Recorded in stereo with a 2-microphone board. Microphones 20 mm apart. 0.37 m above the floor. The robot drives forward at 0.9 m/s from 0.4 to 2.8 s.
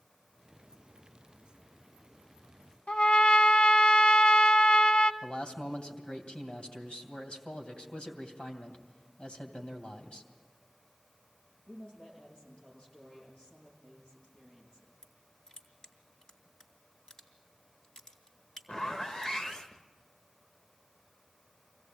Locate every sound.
2.9 s a trumpet: 60° left (ahead or behind), 0.6 m
5.2 s a man speaking: 55° left (ahead or behind), 3 m
11.7 s a woman speaking: 45° left (ahead or behind), 8.5 m
15.0 s crushing: 35° left (ahead or behind), 2.5 m
18.7 s a zipper: 35° left (ahead or behind), 1.3 m